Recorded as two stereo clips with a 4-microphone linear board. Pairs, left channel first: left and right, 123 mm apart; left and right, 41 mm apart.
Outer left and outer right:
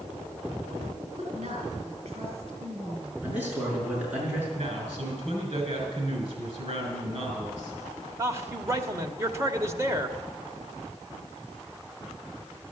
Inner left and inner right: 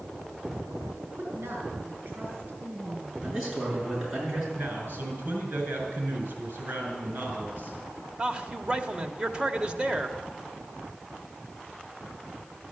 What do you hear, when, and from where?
1.2 s a woman speaking: 55° right (ahead or behind), 4.5 m
3.2 s a man speaking: 15° right (ahead or behind), 6.5 m
4.5 s a man speaking: 50° right (ahead or behind), 5.5 m
8.2 s a man speaking: 25° right (ahead or behind), 1.3 m